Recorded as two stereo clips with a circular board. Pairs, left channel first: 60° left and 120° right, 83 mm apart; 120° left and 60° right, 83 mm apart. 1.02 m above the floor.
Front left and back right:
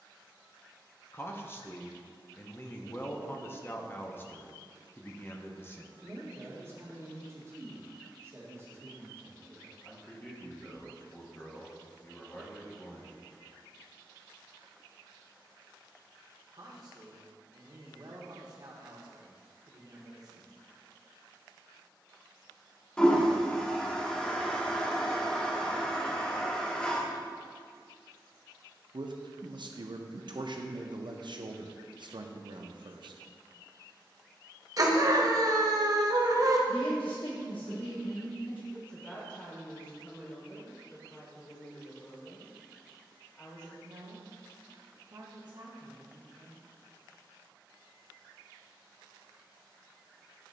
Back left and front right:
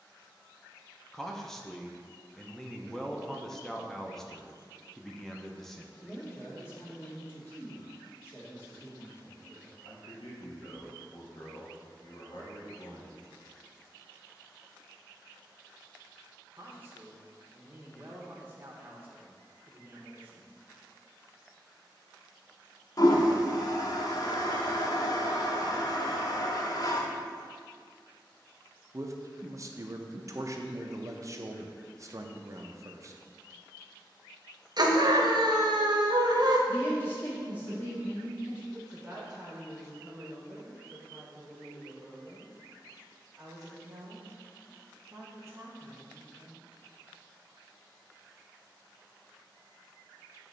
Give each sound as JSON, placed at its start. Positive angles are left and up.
{"t": 1.1, "sound": "a man speaking", "azimuth_deg": 40, "distance_m": 0.6}
{"t": 6.0, "sound": "a man speaking", "azimuth_deg": 180, "distance_m": 1.6}
{"t": 9.8, "sound": "a man speaking", "azimuth_deg": 125, "distance_m": 1.3}
{"t": 16.5, "sound": "a man speaking", "azimuth_deg": -120, "distance_m": 1.2}
{"t": 23.0, "sound": "a toilet flushing", "azimuth_deg": 135, "distance_m": 0.7}
{"t": 28.9, "sound": "a man speaking", "azimuth_deg": -105, "distance_m": 0.5}
{"t": 34.8, "sound": "a scream", "azimuth_deg": -85, "distance_m": 0.9}
{"t": 36.7, "sound": "a man speaking", "azimuth_deg": 55, "distance_m": 1.4}
{"t": 38.7, "sound": "a woman speaking", "azimuth_deg": 15, "distance_m": 1.0}
{"t": 43.8, "sound": "a woman speaking", "azimuth_deg": -110, "distance_m": 1.3}